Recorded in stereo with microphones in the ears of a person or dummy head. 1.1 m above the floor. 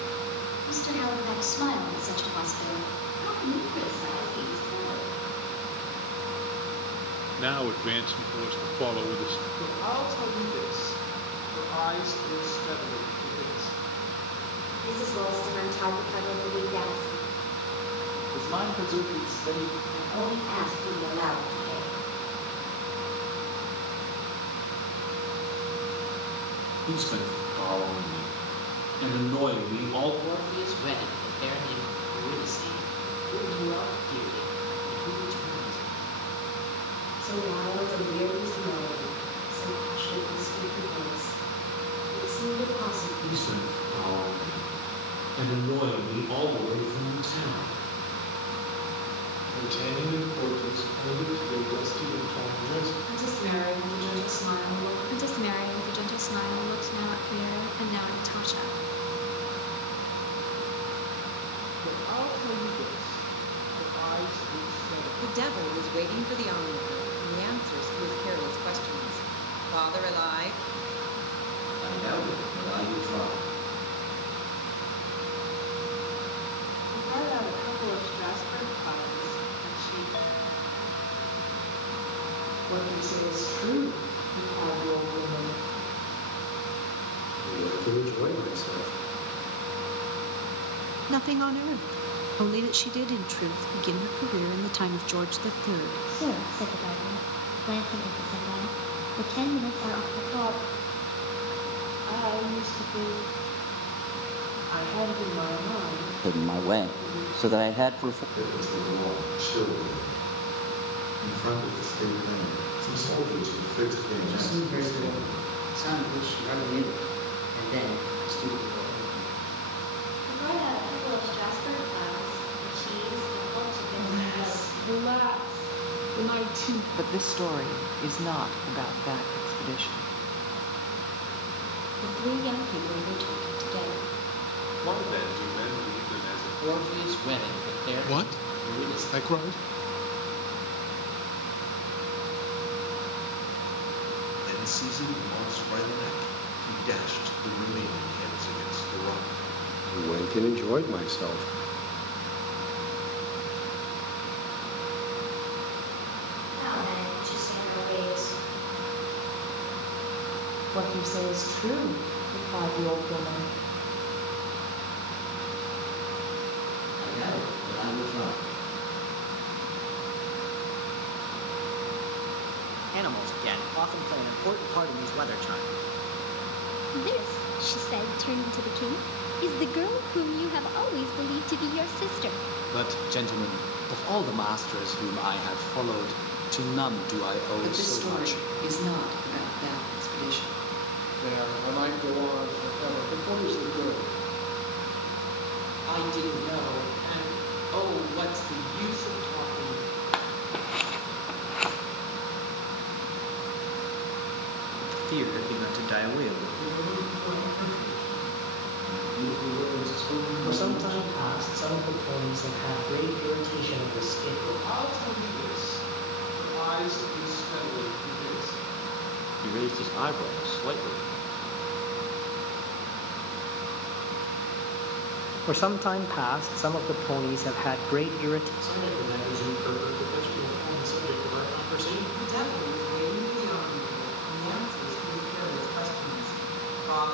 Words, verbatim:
Mister Halifax smiled at such a possibility. How can you criticize Eve's clever? Now advancing for us to follow with us. But I'll tell you this. Her eyes look steadily into his. Missus Wolstenholme tried to cuddle the wee dancing. His mind preserved its steady. I only asked to be allowed to pay. He's been following me and annoying me all. Orpheus wedded the fair name of Eurydice, whom he loved dearly, and who returned. So wild and weird was the melody, so passionate and sweet the voice. It seemed impossible. He's been following me and annoying me all the way from the town. D'Artagnan and Porthos pointed to their dusty and torn dresses. Princess Mary with a gentle smile looked. Princess Mary with a gentle smile looked now at Pierre and now at Natasha. But I'll tell you this. Her eyes looked steady. The devil was waiting for the onlooker and the answers to his careless questions. Father alive? I doubt it, but I will try. He brought out a couple of Strasbourg pies, and she... What you say is true, replied the old woman. I like to enjoy myself. Nothing on earth, only that she did in truth begin her career in the time of George the Third. Sir, said the gardener, glancing at the sundial, the ten minutes are off the clock. I used to think I had it in my mind. In my way, so that I had performed. It was a raw, chill evening. In front of the state banner, some soldiers with fixed bayonets were standing. The sound of which she hardly knew, and then the street door opened. He brought out a couple of Strasbourg pies, a cheese, a cold chicken, alas, alas, the night too. But this story is not about that expedition. The three young people were taken to bed. Why then do men leave them as an Orpheus wedded the fair what? Eurydice? I cried. Then seizing the moss by the neck, he dashed the remaining heads against the rock. I went and enjoyed myself. Now then, interesting our ways. What you say is true, replied the old woman. I doubt it, but I will try. Animals, again, often play an important part in these weather chimes. This, she said, turning to the king, is the girl whom you have always believed to be your sister. But, gentlemen, of all the masters whom I have followed, to none do I owe but this so story much. Is not about that expedition. There, I might go on forever, but what is the good? I didn't know, and oh, what's the use of talking? The fear had begun to die away a little. Beautiful words spoken. For some time past, some of the ponies have had great irritation of the skin. But I'll tell you this. Her eyes looked steadily into his. He raised his eyebrows slightly. For some time past, some of the ponies have had great irritation. Sign up for that as you prefer the vegetable common subject of our conversation. The devil was waiting for the onlooker and the answers to his careless questions. Father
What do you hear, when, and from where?
0.7 s a woman speaking: 60° left (ahead or behind), 3.5 m
3.2 s a woman speaking: 45° right (ahead or behind), 8 m
7.4 s a man speaking: 10° right (ahead or behind), 0.7 m
9.6 s a woman speaking: 15° left (ahead or behind), 3 m
14.8 s a woman speaking: 15° left (ahead or behind), 3.5 m
18.3 s a man speaking: 5° right (ahead or behind), 1.8 m
19.9 s a woman speaking: 15° right (ahead or behind), 10 m
26.9 s a man speaking: 30° right (ahead or behind), 2.5 m
30.2 s a man speaking: 40° left (ahead or behind), 4.5 m
37.2 s a woman speaking: 10° left (ahead or behind), 6.5 m
43.2 s a man speaking: 30° right (ahead or behind), 3 m
49.5 s a man speaking: 35° left (ahead or behind), 5.5 m
53.0 s a woman speaking: 55° right (ahead or behind), 8 m
55.1 s a woman speaking: 60° left (ahead or behind), 1.7 m
61.8 s a woman speaking: 50° right (ahead or behind), 1.1 m
65.2 s a woman speaking: 50° right (ahead or behind), 1.4 m
71.8 s a man speaking: 35° right (ahead or behind), 9 m
76.9 s a woman speaking: 70° left (ahead or behind), 3 m
80.1 s a clink: 70° left (ahead or behind), 1.3 m
82.7 s a woman speaking: 75° right (ahead or behind), 2.5 m
87.4 s a man speaking: 85° left, 3 m
91.1 s a woman speaking: 80° right, 0.6 m
96.1 s a woman speaking: 5° left (ahead or behind), 1.2 m
100.1 s a woman speaking: 25° right (ahead or behind), 1.6 m
106.2 s a man speaking: 15° right (ahead or behind), 0.5 m
108.3 s a man speaking: 70° right (ahead or behind), 6.5 m
114.3 s a man speaking: 50° right (ahead or behind), 3.5 m
120.3 s a woman speaking: 40° right (ahead or behind), 4 m
124.0 s a woman speaking: 50° right (ahead or behind), 1.7 m
126.9 s a woman speaking: 5° right (ahead or behind), 0.7 m
132.0 s a woman speaking: 25° right (ahead or behind), 1.9 m
134.8 s a man speaking: 30° left (ahead or behind), 2 m
136.6 s a man speaking: 30° right (ahead or behind), 1.8 m
138.1 s a man speaking: 35° left (ahead or behind), 0.5 m
144.4 s a man speaking: 70° left (ahead or behind), 2.5 m
149.8 s a man speaking: 5° left (ahead or behind), 1.1 m
156.6 s a woman speaking: 70° right (ahead or behind), 6.5 m
160.7 s a woman speaking: 15° right (ahead or behind), 2.5 m
166.9 s a man speaking: 60° right (ahead or behind), 7 m
172.9 s a man speaking: 65° right (ahead or behind), 0.7 m
176.9 s a woman speaking: 50° left (ahead or behind), 0.5 m
182.7 s a man speaking: 20° left (ahead or behind), 0.8 m
187.6 s a woman speaking: 55° right (ahead or behind), 1.9 m
191.2 s a man speaking: 35° right (ahead or behind), 1.9 m
195.9 s a woman speaking: 35° right (ahead or behind), 3.5 m
200.1 s scissors: centre (ahead or behind), 0.9 m
204.8 s a man speaking: 55° right (ahead or behind), 1.2 m
206.6 s a man speaking: 60° right (ahead or behind), 6.5 m
210.4 s a man speaking: 25° right (ahead or behind), 3.5 m
214.4 s a woman speaking: 15° left (ahead or behind), 7.5 m
219.4 s a man speaking: 5° left (ahead or behind), 1.1 m
225.5 s a man speaking: 15° left (ahead or behind), 0.9 m
228.6 s a man speaking: 65° right (ahead or behind), 3.5 m
232.1 s a woman speaking: 85° right, 4 m